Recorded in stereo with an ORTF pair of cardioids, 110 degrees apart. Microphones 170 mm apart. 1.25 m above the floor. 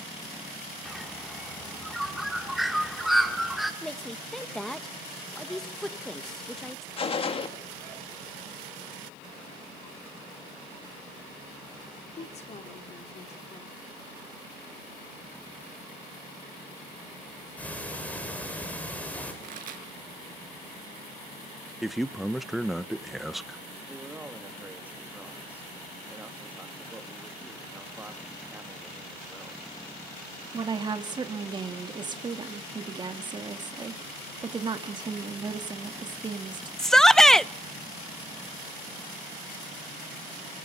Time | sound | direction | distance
0.8 | a bird | straight ahead | 2.0 m
3.8 | a woman speaking | straight ahead | 1.1 m
7.0 | a gunshot | 35° left | 2 m
12.2 | a woman speaking | 40° left | 4 m
17.6 | ticking | 10° left | 5 m
19.4 | a pop | 55° right | 5.5 m
21.8 | a man speaking | straight ahead | 0.7 m
23.9 | a man speaking | 10° right | 2.5 m
30.5 | a woman speaking | 25° right | 2 m
36.8 | a shout | straight ahead | 0.7 m